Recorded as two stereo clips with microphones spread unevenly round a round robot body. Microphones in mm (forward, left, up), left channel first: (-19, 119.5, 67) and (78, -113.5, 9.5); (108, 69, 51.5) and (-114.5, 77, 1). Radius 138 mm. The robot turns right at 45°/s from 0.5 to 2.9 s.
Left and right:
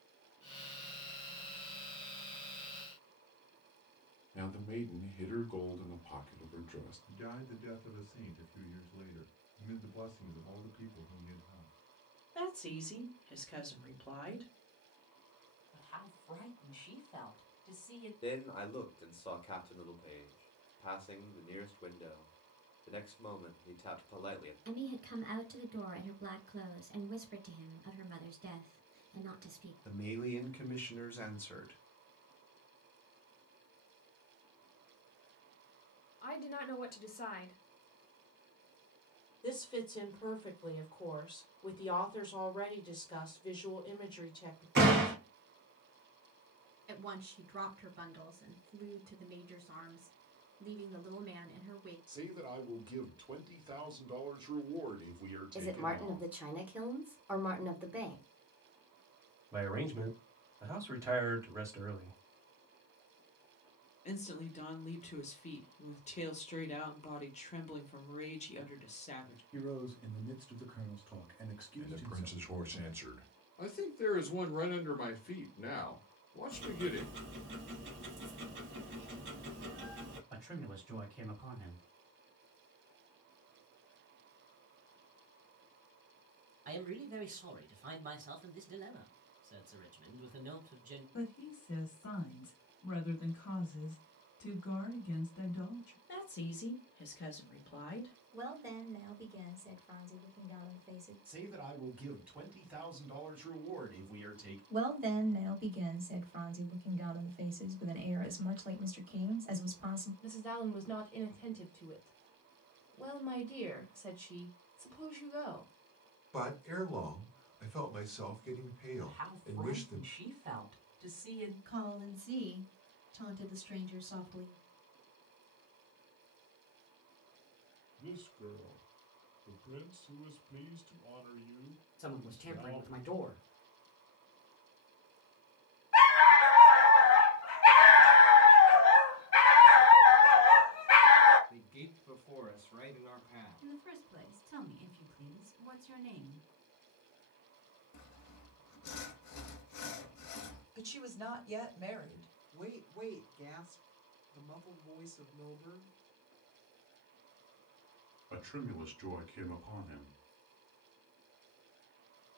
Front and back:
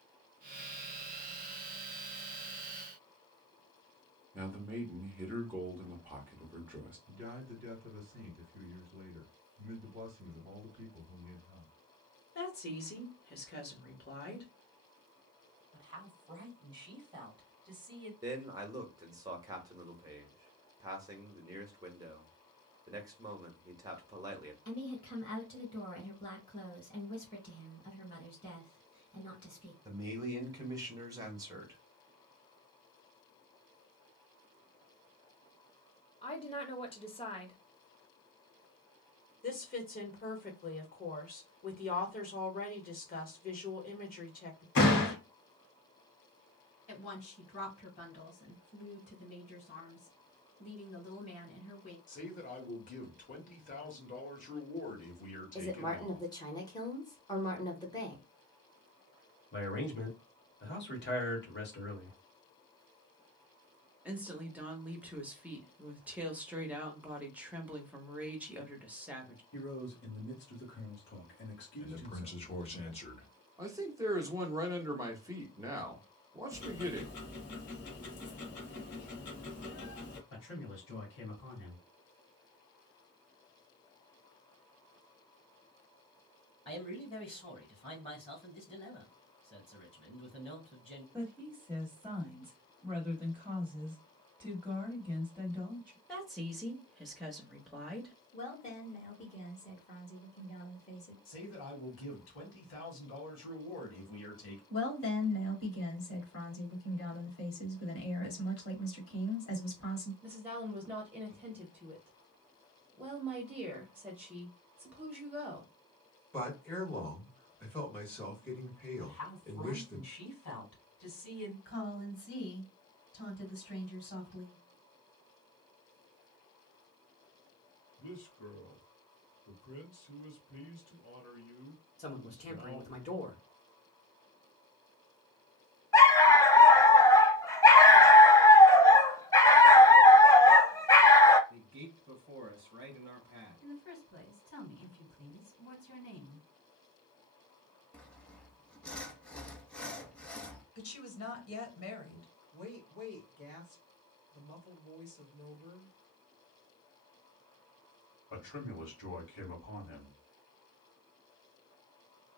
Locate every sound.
4.3 s a man speaking: 170° left, 1.0 m
7.1 s a man speaking: 160° left, 1.6 m
12.3 s a woman speaking: 5° left, 1.2 m
15.7 s a woman speaking: 165° right, 1.2 m
18.2 s a man speaking: 175° right, 0.9 m
24.6 s a woman speaking: 75° right, 1.6 m
29.9 s a man speaking: 150° right, 1.1 m
36.2 s a woman speaking: 65° left, 0.9 m
39.4 s a woman speaking: 30° left, 1.3 m
44.8 s a door slam: 45° right, 1.6 m
46.9 s a woman speaking: 70° right, 1.7 m
52.1 s a man speaking: 50° right, 1.1 m
55.5 s a woman speaking: 80° right, 1.0 m
59.5 s a man speaking: 20° right, 1.5 m
64.0 s a woman speaking: 165° left, 0.9 m
69.5 s a man speaking: 10° right, 1.2 m
71.8 s a man speaking: 60° right, 1.0 m
73.6 s a man speaking: 155° left, 1.1 m
76.5 s ticking: 30° right, 1.3 m
80.3 s a man speaking: 5° right, 2.0 m
86.7 s a man speaking: 75° right, 1.5 m
91.1 s a woman speaking: 125° left, 1.6 m
96.1 s a woman speaking: 115° left, 0.9 m
98.3 s a woman speaking: 55° right, 1.3 m
101.2 s a man speaking: straight ahead, 1.8 m
104.7 s a woman speaking: 35° right, 1.9 m
110.2 s a woman speaking: 140° right, 1.1 m
116.3 s a man speaking: 110° right, 1.4 m
119.0 s a woman speaking: 25° right, 2.5 m
121.7 s a woman speaking: 30° right, 2.5 m
128.0 s a man speaking: 20° right, 1.4 m
132.0 s a man speaking: 60° left, 1.0 m
135.9 s a dog barking: 80° left, 0.7 m
141.5 s a man speaking: 135° right, 1.2 m
143.6 s a woman speaking: 55° right, 2.5 m
147.9 s sawing: 85° left, 0.6 m
150.8 s a woman speaking: straight ahead, 1.5 m
152.5 s a woman speaking: 50° right, 2.0 m
158.3 s a man speaking: 50° right, 2 m